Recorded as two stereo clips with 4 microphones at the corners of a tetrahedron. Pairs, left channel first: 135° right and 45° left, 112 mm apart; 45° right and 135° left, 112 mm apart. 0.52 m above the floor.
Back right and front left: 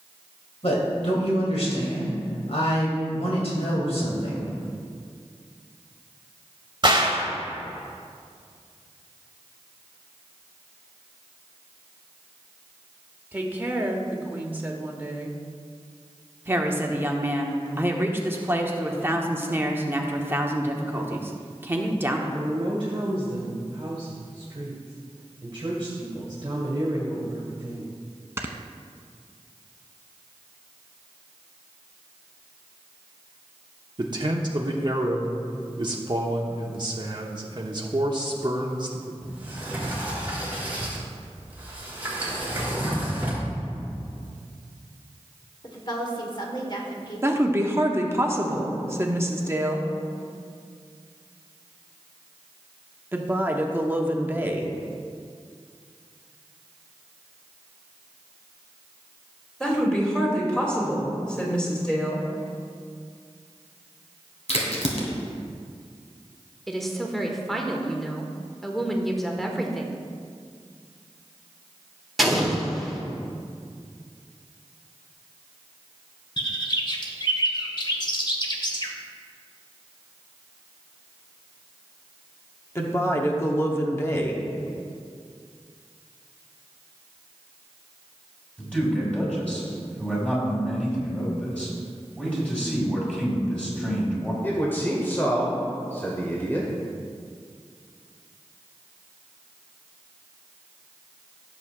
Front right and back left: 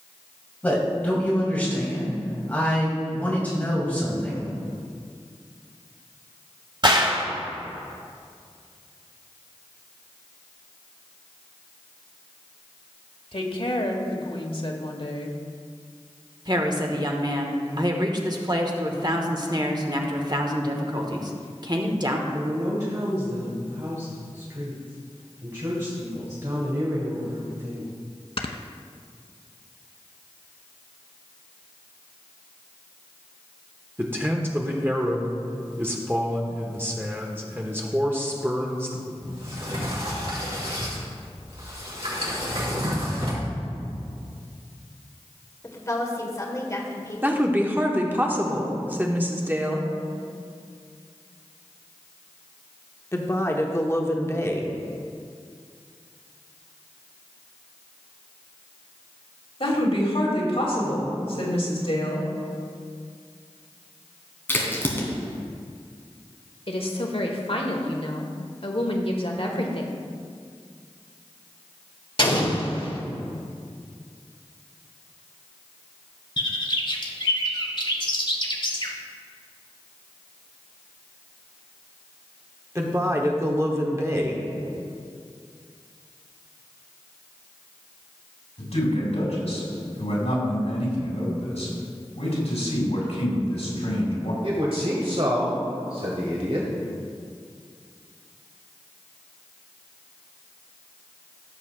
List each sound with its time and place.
0.6 s a man speaking: 120° right, 2.5 m
6.8 s a gunshot: 90° left, 1.0 m
13.3 s a woman speaking: 25° right, 1.3 m
16.4 s a woman speaking: 110° left, 1.1 m
22.3 s a woman speaking: 90° left, 2 m
28.4 s snoring: 20° right, 0.8 m
34.0 s a man speaking: 75° left, 0.9 m
39.2 s a sliding door: 120° left, 4 m
45.6 s a woman speaking: 100° right, 1.8 m
47.2 s a woman speaking: 85° left, 1.0 m
53.1 s a woman speaking: 10° right, 0.9 m
59.6 s a woman speaking: 55° right, 3 m
64.5 s a crack: 115° right, 2 m
66.7 s a woman speaking: 50° right, 1.2 m
72.2 s an explosion: 45° right, 1.7 m
76.4 s a bird: 90° right, 1.0 m
82.8 s a woman speaking: 175° left, 1.2 m
88.6 s a man speaking: 55° right, 4 m
94.4 s a man speaking: 155° left, 1.7 m